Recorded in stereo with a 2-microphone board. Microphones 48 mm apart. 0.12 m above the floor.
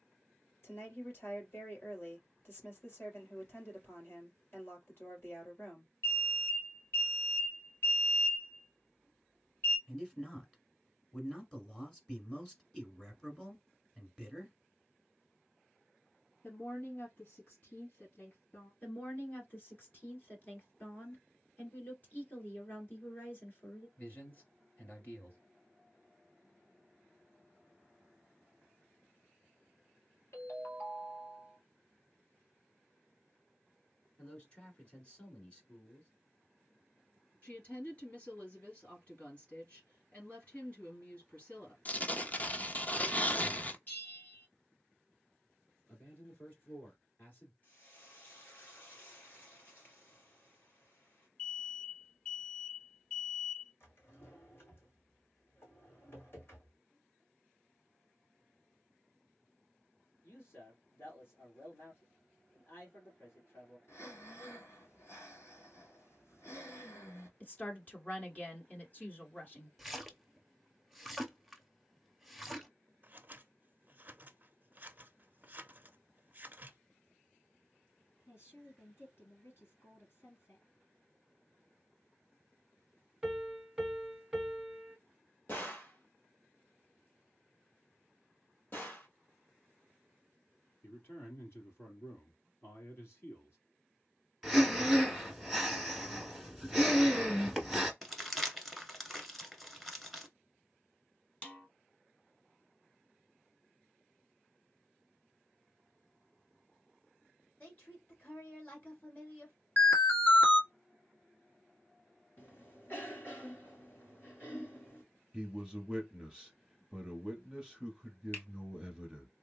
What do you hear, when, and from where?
0.6 s a woman speaking: 50° left (ahead or behind), 3 m
6.0 s an alarm: 45° left (ahead or behind), 1.5 m
9.9 s a man speaking: 15° left (ahead or behind), 1.5 m
16.4 s a woman speaking: 35° left (ahead or behind), 2 m
18.8 s a woman speaking: 40° left (ahead or behind), 2 m
24.0 s a man speaking: 35° left (ahead or behind), 2 m
30.3 s a ringtone: 60° left (ahead or behind), 1.8 m
34.2 s a man speaking: 25° left (ahead or behind), 1.7 m
37.4 s a woman speaking: 30° left (ahead or behind), 2.5 m
41.9 s tearing paper: 30° left (ahead or behind), 0.5 m
43.9 s a bell: 40° left (ahead or behind), 3 m
45.9 s a man speaking: 40° left (ahead or behind), 2 m
47.6 s frying: 40° left (ahead or behind), 3 m
51.4 s an alarm: 25° left (ahead or behind), 1.2 m
53.8 s a drawer: 55° left (ahead or behind), 2.5 m
60.2 s a man speaking: 50° left (ahead or behind), 2.0 m
63.9 s breathing: 65° left (ahead or behind), 1.5 m
67.4 s a woman speaking: 30° left (ahead or behind), 1.2 m
69.8 s a splash: centre (ahead or behind), 0.6 m
73.0 s scissors: 40° right (ahead or behind), 0.6 m
78.3 s a woman speaking: 55° left (ahead or behind), 2.0 m
83.2 s a piano: 10° right (ahead or behind), 0.9 m
85.5 s a gunshot: 50° left (ahead or behind), 1.4 m
90.8 s a man speaking: 60° left (ahead or behind), 3 m
94.4 s breathing: centre (ahead or behind), 1.4 m
98.0 s crumpling: centre (ahead or behind), 1.0 m
101.4 s a snare drum: 30° left (ahead or behind), 1.3 m
107.6 s a woman speaking: 35° left (ahead or behind), 2 m
109.8 s an alarm: 45° left (ahead or behind), 1.3 m
112.4 s a cough: 45° left (ahead or behind), 2.5 m
115.3 s a man speaking: 15° right (ahead or behind), 1.1 m
118.3 s a finger snap: 40° left (ahead or behind), 2.5 m